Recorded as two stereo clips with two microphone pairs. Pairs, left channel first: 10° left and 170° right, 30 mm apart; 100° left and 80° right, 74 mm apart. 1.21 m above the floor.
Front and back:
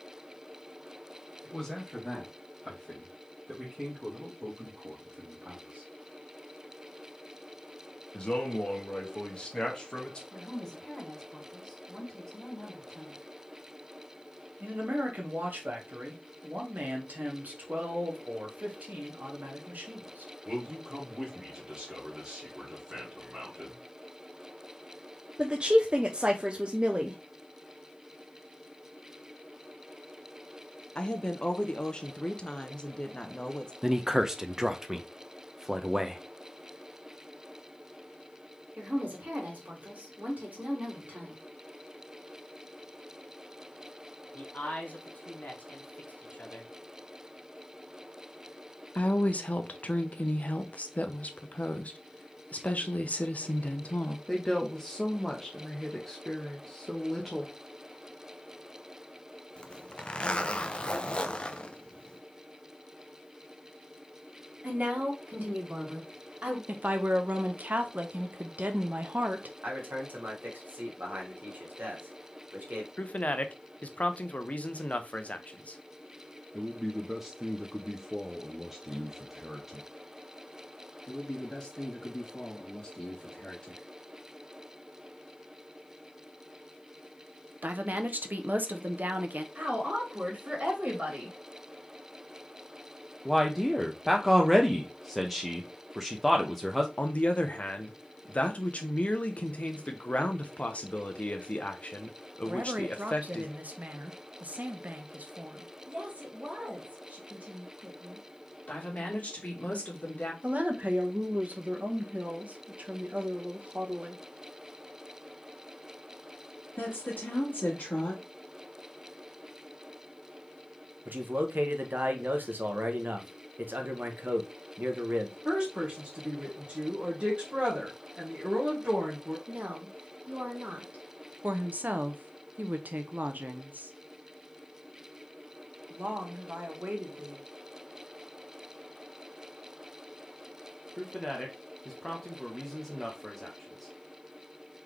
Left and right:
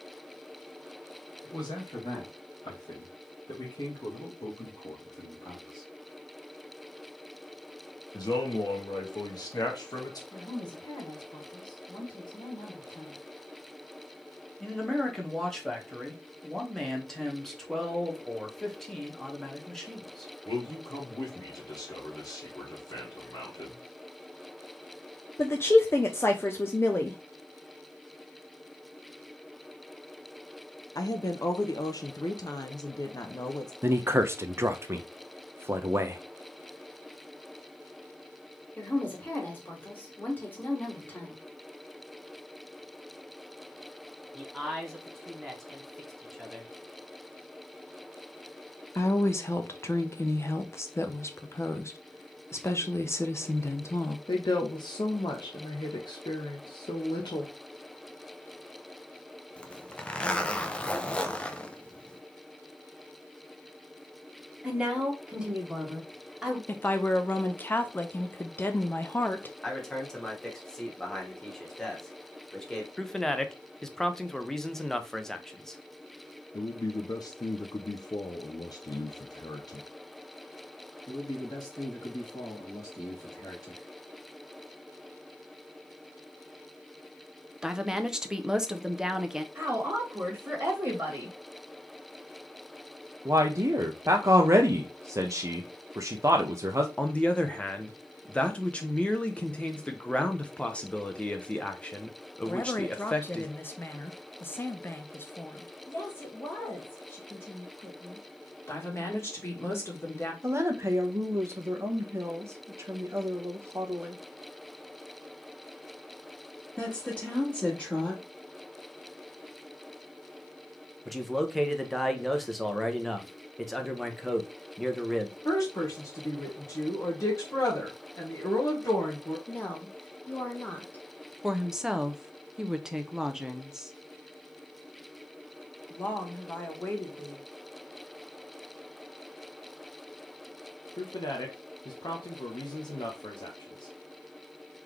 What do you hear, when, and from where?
1.4 s a man speaking: 75° left, 2 m; by 5.8 s 150° left, 1.7 m
8.1 s a man speaking: 70° left, 1.4 m
10.3 s a woman speaking: 80° left, 2.5 m
14.6 s a man speaking: 175° right, 1.3 m
20.4 s a man speaking: 130° left, 1.7 m
25.4 s a woman speaking: 145° left, 0.5 m
30.9 s a woman speaking: 70° left, 0.6 m
33.8 s a man speaking: 95° right, 0.5 m
38.8 s a woman speaking: 165° left, 2.0 m
44.3 s a man speaking: 15° left, 1.3 m
49.0 s a woman speaking: 50° left, 0.7 m
54.3 s a woman speaking: 95° left, 0.8 m
59.6 s a zipper: 35° left, 0.5 m
64.6 s a woman speaking: 155° right, 1.3 m
66.7 s a woman speaking: 165° left, 0.6 m
69.6 s a man speaking: 175° right, 1.5 m
73.0 s a man speaking: 20° left, 0.6 m
76.5 s a man speaking: 105° left, 0.5 m
81.1 s a man speaking: 70° left, 2 m
87.6 s a woman speaking: 160° right, 0.6 m
89.5 s a woman speaking: 135° right, 1.4 m
93.2 s a man speaking: 70° right, 0.5 m
97.0 s a man speaking: 30° left, 0.5 m
102.5 s a man speaking: 160° left, 0.5 m
105.9 s a woman speaking: 165° left, 1.2 m
108.7 s a woman speaking: 50° left, 1.6 m
110.4 s a woman speaking: 130° right, 0.8 m
116.8 s a woman speaking: 25° left, 1.5 m
121.0 s a man speaking: 170° right, 0.8 m
125.5 s a woman speaking: 140° left, 1.2 m
129.5 s a woman speaking: 165° left, 0.8 m
131.4 s a woman speaking: 165° right, 0.6 m
135.9 s a woman speaking: 165° left, 1.2 m
141.0 s a man speaking: 100° left, 0.8 m